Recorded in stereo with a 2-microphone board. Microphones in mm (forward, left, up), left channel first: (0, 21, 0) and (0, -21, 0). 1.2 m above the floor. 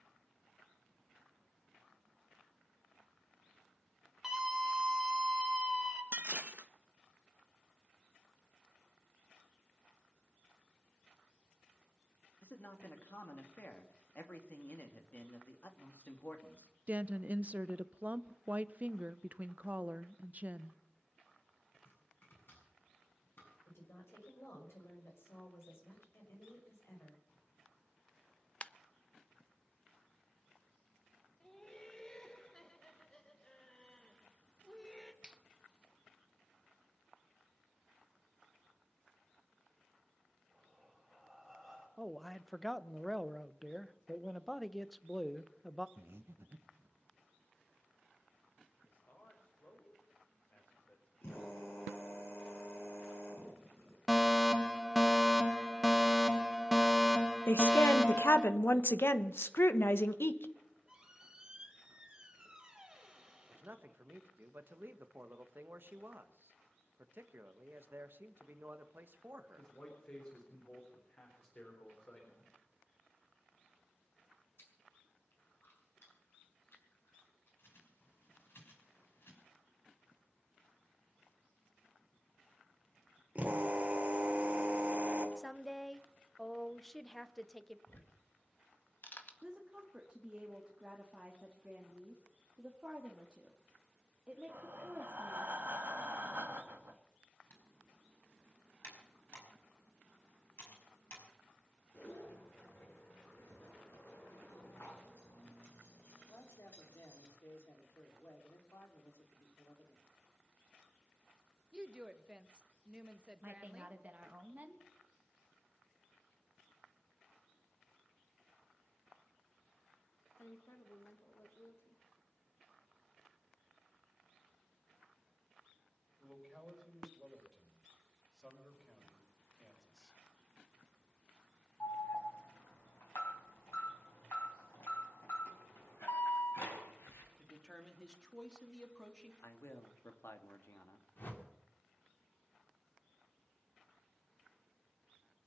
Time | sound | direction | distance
4.2 | a scream | 10° right (ahead or behind) | 3 m
6.1 | dishes clattering | 40° right (ahead or behind) | 0.6 m
12.4 | a man speaking | 40° left (ahead or behind) | 2 m
16.9 | a woman speaking | 40° right (ahead or behind) | 0.6 m
21.7 | chopping | 60° left (ahead or behind) | 8 m
23.6 | a woman speaking | 85° left | 6 m
28.6 | a ringtone | 30° left (ahead or behind) | 0.6 m
31.4 | laughter | 15° left (ahead or behind) | 1.3 m
35.2 | a finger snap | 20° right (ahead or behind) | 0.7 m
40.5 | breathing | 5° left (ahead or behind) | 4.5 m
42.0 | a man speaking | centre (ahead or behind) | 0.6 m
46.0 | breathing | 75° right (ahead or behind) | 0.8 m
48.9 | a man speaking | 55° left (ahead or behind) | 4.5 m
51.2 | a drill | 70° left (ahead or behind) | 10 m
54.1 | a fire alarm | centre (ahead or behind) | 1.8 m
57.5 | a woman speaking | 70° left (ahead or behind) | 1.1 m
60.6 | a squeak | 20° right (ahead or behind) | 3 m
63.5 | a man speaking | 60° right (ahead or behind) | 1.2 m
69.6 | a man speaking | 45° left (ahead or behind) | 4 m
74.6 | chewing | 65° left (ahead or behind) | 6 m
77.6 | a bird | 65° left (ahead or behind) | 6 m
83.3 | a drill | 35° right (ahead or behind) | 2.5 m
85.4 | a woman speaking | 5° left (ahead or behind) | 0.9 m
87.9 | ticking | 55° left (ahead or behind) | 1.9 m
89.4 | a woman speaking | 20° right (ahead or behind) | 1.8 m
94.5 | breathing | 50° right (ahead or behind) | 1.6 m
97.5 | typing on a keyboard | 50° left (ahead or behind) | 6 m
101.9 | a zipper | 70° left (ahead or behind) | 8.5 m
106.3 | a man speaking | 80° left | 3 m
111.7 | a woman speaking | 25° right (ahead or behind) | 1.1 m
113.4 | a woman speaking | 40° right (ahead or behind) | 1.8 m
120.4 | a woman speaking | 70° left (ahead or behind) | 1.8 m
126.2 | a man speaking | 5° right (ahead or behind) | 4.5 m
131.8 | an alarm | 75° left (ahead or behind) | 5.5 m
137.4 | a man speaking | 20° left (ahead or behind) | 2 m
139.4 | a man speaking | 85° left | 1.9 m
141.2 | a whoosh | 55° left (ahead or behind) | 2.5 m